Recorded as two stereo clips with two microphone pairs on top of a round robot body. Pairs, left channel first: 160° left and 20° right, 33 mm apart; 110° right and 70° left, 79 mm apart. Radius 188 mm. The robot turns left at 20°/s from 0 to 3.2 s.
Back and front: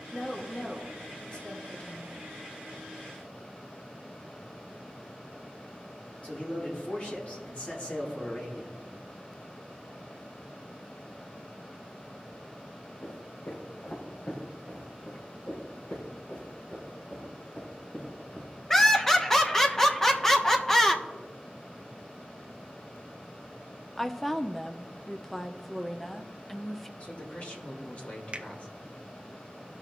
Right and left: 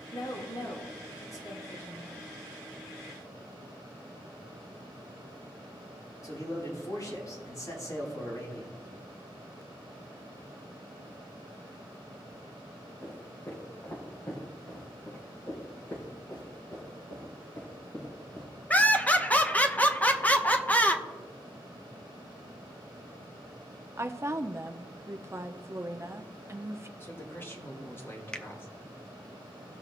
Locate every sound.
0.1 s a woman speaking: 125° right, 3 m; by 2.1 s 165° right, 3 m
6.2 s a man speaking: 155° right, 4 m
13.0 s footsteps: 175° right, 3 m; by 18.5 s 165° right, 5.5 m
18.7 s laughter: 155° right, 1.3 m
24.0 s a woman speaking: 95° left, 0.9 m
27.0 s a man speaking: 170° right, 2 m
28.3 s a finger snap: 45° right, 0.9 m